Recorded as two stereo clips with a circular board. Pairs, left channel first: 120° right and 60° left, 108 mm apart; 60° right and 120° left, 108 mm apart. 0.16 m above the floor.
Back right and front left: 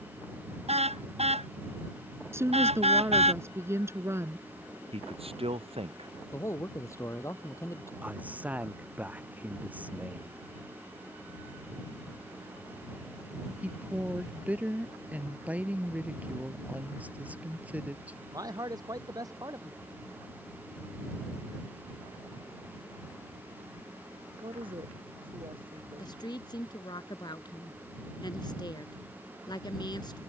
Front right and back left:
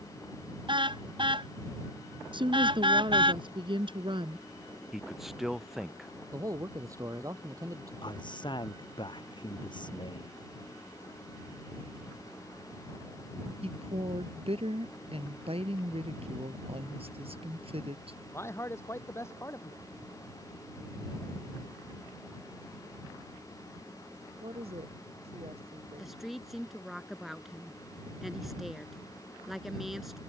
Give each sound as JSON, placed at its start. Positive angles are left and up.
{"t": 0.7, "sound": "a car horn", "azimuth_deg": 80}
{"t": 2.3, "sound": "a woman speaking", "azimuth_deg": 120}
{"t": 4.9, "sound": "a man speaking", "azimuth_deg": 35}
{"t": 6.3, "sound": "a man speaking", "azimuth_deg": 180}
{"t": 8.0, "sound": "a man speaking", "azimuth_deg": -15}
{"t": 13.6, "sound": "a woman speaking", "azimuth_deg": 135}
{"t": 18.3, "sound": "a man speaking", "azimuth_deg": 5}
{"t": 24.4, "sound": "a woman speaking", "azimuth_deg": 95}
{"t": 26.0, "sound": "a woman speaking", "azimuth_deg": -155}